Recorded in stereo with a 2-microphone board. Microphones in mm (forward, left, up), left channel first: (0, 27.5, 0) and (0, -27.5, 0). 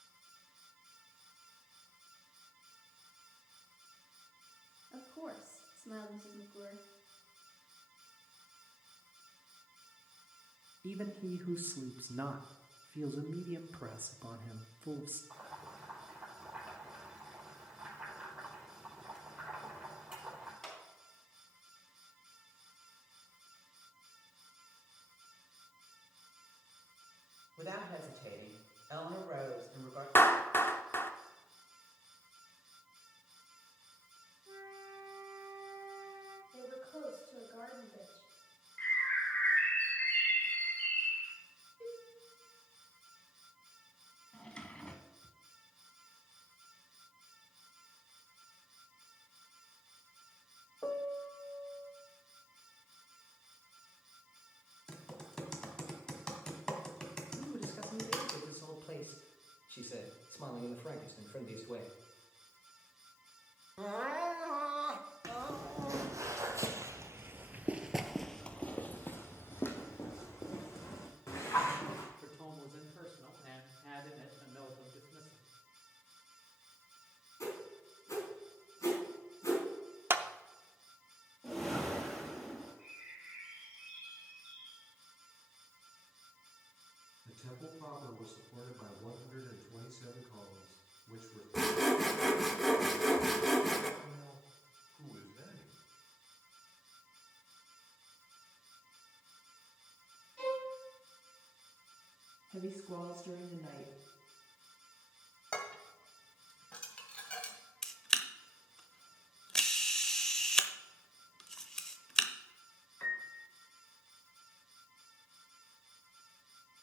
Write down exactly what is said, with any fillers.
Of course, smiled Missus McClure. Even he who sleeps not feels a medium press upon him, full of sleep. Without hesitating, Eleanor rose and regarded... They were close to a garden ditch. She said, smiling in the frankest and friendliest way. Her tone was impersonal and had in it a note of dismissal. The temple proper was supported by one hundred twenty-seven columns, which were... Well, who is that? Heavy squalls during the night.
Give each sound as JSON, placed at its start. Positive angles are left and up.
{"t": 4.9, "sound": "a woman speaking", "side_deg": -15, "distance_m": 1.0}
{"t": 10.8, "sound": "a man speaking", "side_deg": -35, "distance_m": 0.9}
{"t": 15.3, "sound": "boiling", "side_deg": -20, "distance_m": 4.5}
{"t": 20.6, "sound": "a clap", "side_deg": 10, "distance_m": 3.5}
{"t": 27.6, "sound": "a woman speaking", "side_deg": -70, "distance_m": 2.5}
{"t": 30.1, "sound": "a clap", "side_deg": 45, "distance_m": 0.8}
{"t": 34.5, "sound": "a flute", "side_deg": -70, "distance_m": 0.9}
{"t": 36.5, "sound": "a woman speaking", "side_deg": 40, "distance_m": 4.0}
{"t": 38.8, "sound": "a bird", "side_deg": 30, "distance_m": 1.1}
{"t": 41.8, "sound": "a cowbell", "side_deg": -40, "distance_m": 3.5}
{"t": 44.3, "sound": "a drawer", "side_deg": 15, "distance_m": 0.9}
{"t": 50.8, "sound": "a piano", "side_deg": 40, "distance_m": 0.8}
{"t": 54.9, "sound": "typing on a keyboard", "side_deg": 10, "distance_m": 1.6}
{"t": 57.3, "sound": "a man speaking", "side_deg": 35, "distance_m": 2.0}
{"t": 63.8, "sound": "crying", "side_deg": -15, "distance_m": 0.8}
{"t": 65.2, "sound": "footsteps", "side_deg": -75, "distance_m": 2.0}
{"t": 72.2, "sound": "a man speaking", "side_deg": -5, "distance_m": 1.7}
{"t": 77.4, "sound": "a whoosh", "side_deg": 60, "distance_m": 4.5}
{"t": 80.1, "sound": "a clap", "side_deg": -40, "distance_m": 0.6}
{"t": 81.4, "sound": "a whoosh", "side_deg": 5, "distance_m": 2.5}
{"t": 82.8, "sound": "a bird", "side_deg": -15, "distance_m": 2.5}
{"t": 87.2, "sound": "a man speaking", "side_deg": 10, "distance_m": 5.0}
{"t": 91.5, "sound": "sawing", "side_deg": 5, "distance_m": 1.1}
{"t": 94.0, "sound": "a man speaking", "side_deg": -45, "distance_m": 1.9}
{"t": 100.4, "sound": "a violin", "side_deg": 25, "distance_m": 5.5}
{"t": 102.5, "sound": "a woman speaking", "side_deg": -50, "distance_m": 4.0}
{"t": 105.5, "sound": "dishes clattering", "side_deg": 20, "distance_m": 1.7}
{"t": 107.8, "sound": "a camera shutter", "side_deg": 10, "distance_m": 0.6}
{"t": 113.0, "sound": "a piano", "side_deg": 35, "distance_m": 1.7}